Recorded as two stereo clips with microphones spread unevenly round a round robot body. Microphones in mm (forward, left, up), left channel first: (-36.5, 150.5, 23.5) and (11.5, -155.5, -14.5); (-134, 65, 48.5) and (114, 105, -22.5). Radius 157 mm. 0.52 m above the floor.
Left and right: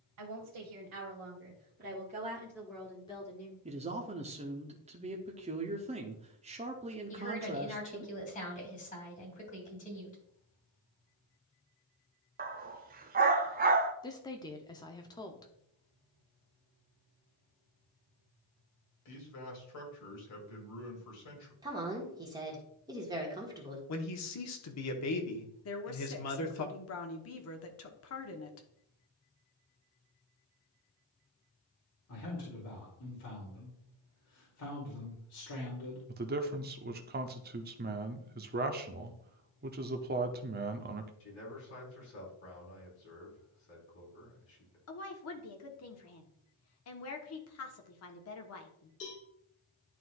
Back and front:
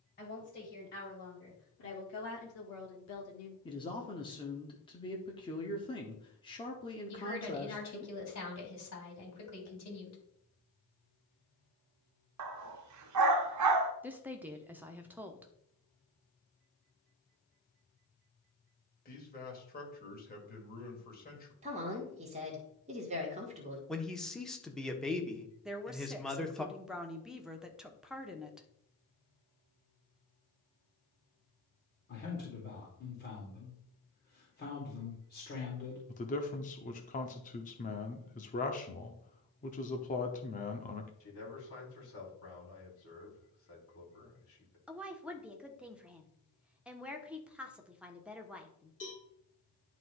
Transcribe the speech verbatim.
I won't stay here an hour longer, but I will go out into the world and build a new. It is often assumed to be a peculiar thing, sharply in He heard an contrast to. inarticulate sound at his side and quickly continued. This they did as I have told. These vast structures have been ruined for centuries. Come on, he said. It is very comfortable. When he ceased to be a baby, There were and his six, mother thought. including Brownie Beaver, that took part in it. I hunted about and found them. Found them stranded. But the difference which constitutes man is rational, which is applied to man on a. She never signs herself Brown, I observe, said Clover as she. A wife would be a good thing for him. And where could he possibly find a better wife than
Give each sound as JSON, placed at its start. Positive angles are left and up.
{"t": 0.2, "sound": "a woman speaking", "azimuth_deg": -105, "distance_m": 3.0}
{"t": 3.6, "sound": "a man speaking", "azimuth_deg": -85, "distance_m": 0.8}
{"t": 7.1, "sound": "a woman speaking", "azimuth_deg": 165, "distance_m": 3.5}
{"t": 12.4, "sound": "a dog barking", "azimuth_deg": -15, "distance_m": 0.5}
{"t": 14.0, "sound": "a woman speaking", "azimuth_deg": 25, "distance_m": 0.7}
{"t": 19.1, "sound": "a man speaking", "azimuth_deg": 130, "distance_m": 2.5}
{"t": 21.6, "sound": "a woman speaking", "azimuth_deg": -15, "distance_m": 1.4}
{"t": 23.9, "sound": "a man speaking", "azimuth_deg": 85, "distance_m": 1.1}
{"t": 25.6, "sound": "a woman speaking", "azimuth_deg": 75, "distance_m": 1.0}
{"t": 32.1, "sound": "a man speaking", "azimuth_deg": 135, "distance_m": 2.5}
{"t": 36.1, "sound": "a man speaking", "azimuth_deg": -105, "distance_m": 0.7}
{"t": 41.2, "sound": "a man speaking", "azimuth_deg": 150, "distance_m": 4.0}
{"t": 44.9, "sound": "a woman speaking", "azimuth_deg": 75, "distance_m": 1.2}
{"t": 49.0, "sound": "a cowbell", "azimuth_deg": 150, "distance_m": 3.5}